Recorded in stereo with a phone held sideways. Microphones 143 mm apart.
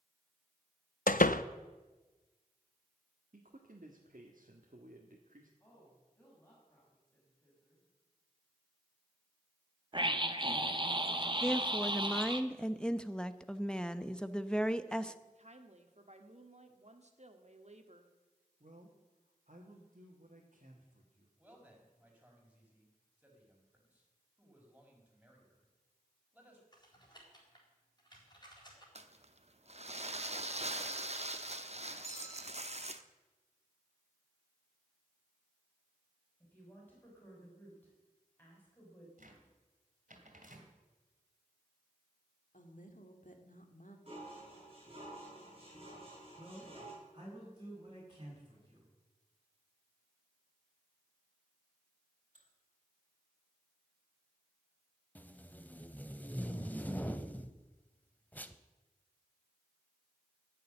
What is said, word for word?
He quickened his pace until we had decreased. Oh, Bill Nutt probably said thither. Therefore, the mind and intellect of man is of the very essence. Timely, for by moonlight one still may labor. Well, I will do what I can for you. Well then, my charming Zizi, said the young prince, who was longing to marry her, let us... If you want to procure the root, ask a wood. A little, but not much. Well, I will do what I can for you.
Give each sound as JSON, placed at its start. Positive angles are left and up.
{"t": 1.1, "sound": "a door slam", "side_deg": 75, "distance_m": 0.6}
{"t": 3.3, "sound": "a man speaking", "side_deg": -65, "distance_m": 1.5}
{"t": 5.6, "sound": "a woman speaking", "side_deg": 10, "distance_m": 5.5}
{"t": 9.9, "sound": "a scream", "side_deg": -35, "distance_m": 1.3}
{"t": 11.4, "sound": "a woman speaking", "side_deg": 5, "distance_m": 0.7}
{"t": 15.2, "sound": "a woman speaking", "side_deg": -55, "distance_m": 1.6}
{"t": 18.6, "sound": "a man speaking", "side_deg": -60, "distance_m": 2.0}
{"t": 21.4, "sound": "a man speaking", "side_deg": -10, "distance_m": 4.5}
{"t": 26.7, "sound": "typing on a keyboard", "side_deg": 30, "distance_m": 4.0}
{"t": 28.9, "sound": "crumpling", "side_deg": -50, "distance_m": 0.8}
{"t": 32.0, "sound": "a bell", "side_deg": -20, "distance_m": 5.0}
{"t": 36.4, "sound": "a woman speaking", "side_deg": 15, "distance_m": 6.0}
{"t": 39.2, "sound": "a cupboard door", "side_deg": -65, "distance_m": 2.5}
{"t": 42.5, "sound": "a woman speaking", "side_deg": 65, "distance_m": 2.0}
{"t": 44.1, "sound": "dishes clattering", "side_deg": -40, "distance_m": 7.5}
{"t": 46.4, "sound": "a man speaking", "side_deg": -30, "distance_m": 8.0}
{"t": 52.4, "sound": "dishes clattering", "side_deg": -55, "distance_m": 2.5}
{"t": 55.1, "sound": "tape being pulled", "side_deg": 10, "distance_m": 0.7}